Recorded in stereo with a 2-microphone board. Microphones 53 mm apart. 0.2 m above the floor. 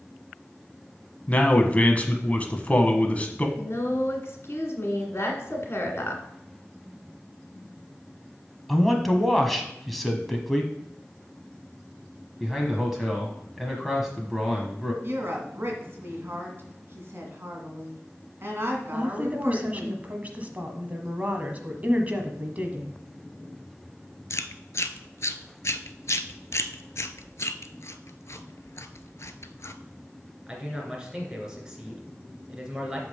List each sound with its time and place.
1.3 s a man speaking: 25° left (ahead or behind), 1.2 m
3.6 s a woman speaking: 50° left (ahead or behind), 2 m
8.7 s a man speaking: 5° left (ahead or behind), 1.1 m
12.4 s a man speaking: 5° right (ahead or behind), 1.2 m
15.0 s a woman speaking: 45° right (ahead or behind), 1.9 m
18.9 s a woman speaking: 30° right (ahead or behind), 1.1 m
24.3 s chewing: 60° left (ahead or behind), 0.6 m
30.5 s a man speaking: 15° right (ahead or behind), 2.5 m